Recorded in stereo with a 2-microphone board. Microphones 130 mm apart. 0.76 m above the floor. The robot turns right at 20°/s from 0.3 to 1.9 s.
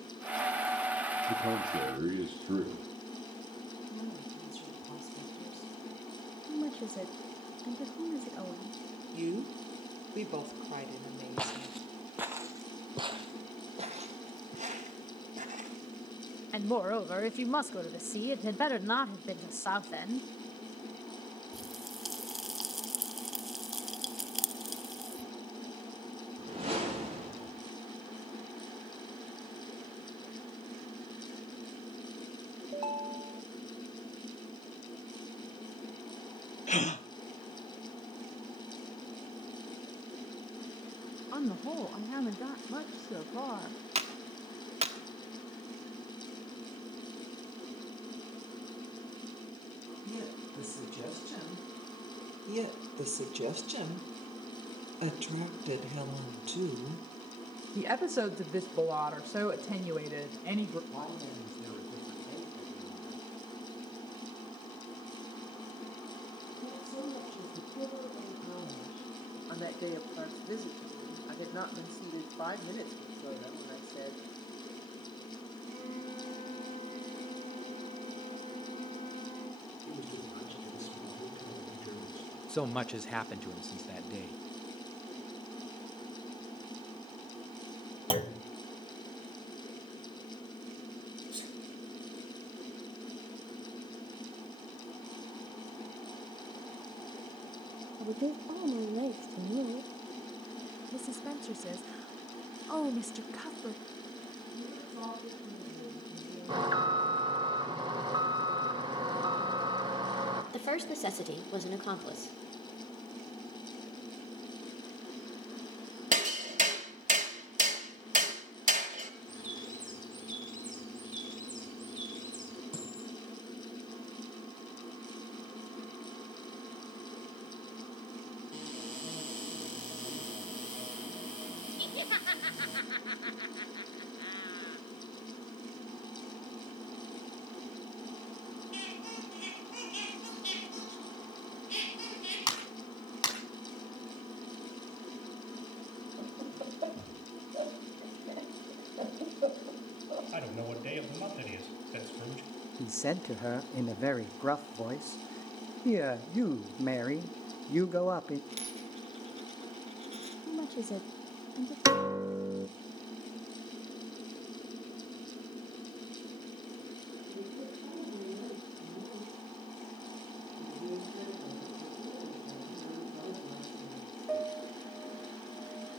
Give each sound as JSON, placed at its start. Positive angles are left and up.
{"t": 1.3, "sound": "a man speaking", "side_deg": -30, "distance_m": 1.7}
{"t": 3.9, "sound": "a woman speaking", "side_deg": 50, "distance_m": 5.5}
{"t": 6.5, "sound": "a woman speaking", "side_deg": 10, "distance_m": 1.5}
{"t": 9.1, "sound": "a woman speaking", "side_deg": -70, "distance_m": 1.8}
{"t": 11.4, "sound": "footsteps", "side_deg": 10, "distance_m": 1.3}
{"t": 16.5, "sound": "a woman speaking", "side_deg": 20, "distance_m": 0.5}
{"t": 21.5, "sound": "a pop", "side_deg": 0, "distance_m": 0.7}
{"t": 26.4, "sound": "a whoosh", "side_deg": -45, "distance_m": 8.0}
{"t": 32.7, "sound": "a ringtone", "side_deg": -45, "distance_m": 0.7}
{"t": 36.7, "sound": "a gasp", "side_deg": 65, "distance_m": 0.8}
{"t": 41.3, "sound": "a woman speaking", "side_deg": 25, "distance_m": 0.7}
{"t": 44.0, "sound": "a clap", "side_deg": -55, "distance_m": 1.6}
{"t": 50.0, "sound": "a woman speaking", "side_deg": 20, "distance_m": 6.5}
{"t": 52.5, "sound": "a woman speaking", "side_deg": -55, "distance_m": 2.0}
{"t": 57.8, "sound": "a woman speaking", "side_deg": -20, "distance_m": 1.0}
{"t": 60.9, "sound": "a woman speaking", "side_deg": 20, "distance_m": 6.0}
{"t": 66.5, "sound": "a woman speaking", "side_deg": 85, "distance_m": 6.5}
{"t": 69.5, "sound": "a woman speaking", "side_deg": 30, "distance_m": 1.9}
{"t": 75.7, "sound": "a flute", "side_deg": 70, "distance_m": 5.5}
{"t": 79.9, "sound": "a man speaking", "side_deg": 65, "distance_m": 9.0}
{"t": 82.5, "sound": "a man speaking", "side_deg": 5, "distance_m": 0.6}
{"t": 88.1, "sound": "a clunk", "side_deg": 45, "distance_m": 1.1}
{"t": 91.3, "sound": "a sneeze", "side_deg": -35, "distance_m": 4.0}
{"t": 98.0, "sound": "a woman speaking", "side_deg": -50, "distance_m": 0.8}
{"t": 100.9, "sound": "a woman speaking", "side_deg": 0, "distance_m": 0.6}
{"t": 104.5, "sound": "a woman speaking", "side_deg": -35, "distance_m": 9.0}
{"t": 106.5, "sound": "an alarm", "side_deg": -35, "distance_m": 2.5}
{"t": 110.5, "sound": "a woman speaking", "side_deg": 50, "distance_m": 2.0}
{"t": 116.1, "sound": "hammering", "side_deg": -80, "distance_m": 2.0}
{"t": 119.3, "sound": "a bird", "side_deg": -70, "distance_m": 5.5}
{"t": 122.7, "sound": "a dropped coin", "side_deg": -40, "distance_m": 3.0}
{"t": 128.5, "sound": "a cupboard door", "side_deg": 85, "distance_m": 7.0}
{"t": 131.8, "sound": "laughter", "side_deg": 35, "distance_m": 0.5}
{"t": 138.7, "sound": "a squeak", "side_deg": 70, "distance_m": 6.0}
{"t": 142.5, "sound": "a clap", "side_deg": 35, "distance_m": 3.5}
{"t": 146.2, "sound": "laughter", "side_deg": -55, "distance_m": 1.8}
{"t": 150.3, "sound": "a man speaking", "side_deg": -70, "distance_m": 4.5}
{"t": 152.8, "sound": "a man speaking", "side_deg": 20, "distance_m": 0.8}
{"t": 158.5, "sound": "a dropped coin", "side_deg": -55, "distance_m": 2.0}
{"t": 160.4, "sound": "a woman speaking", "side_deg": 30, "distance_m": 0.6}
{"t": 161.8, "sound": "a piano", "side_deg": -25, "distance_m": 0.6}
{"t": 167.3, "sound": "a woman speaking", "side_deg": -50, "distance_m": 8.5}
{"t": 174.3, "sound": "a piano", "side_deg": -5, "distance_m": 2.0}